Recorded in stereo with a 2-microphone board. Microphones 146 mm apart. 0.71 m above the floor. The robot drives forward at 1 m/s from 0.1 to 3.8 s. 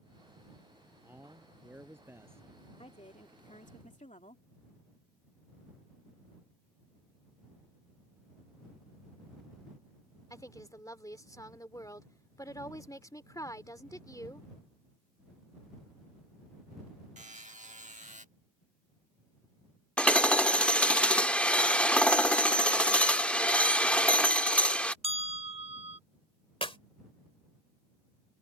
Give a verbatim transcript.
All here was best. I did, in concurrence with Mister Lovell. I think it is the loveliest song in the world, but it always makes me cry, doesn't it you?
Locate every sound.
1.0 s a man speaking: 15° right (ahead or behind)
2.8 s a woman speaking: 45° left (ahead or behind); by 4.4 s 60° left (ahead or behind)
10.3 s a woman speaking: 25° left (ahead or behind)
17.2 s a buzzer: 55° right (ahead or behind)
20.0 s hammering: 10° left (ahead or behind)
25.0 s a bell: 45° right (ahead or behind)
26.6 s a clap: 40° left (ahead or behind)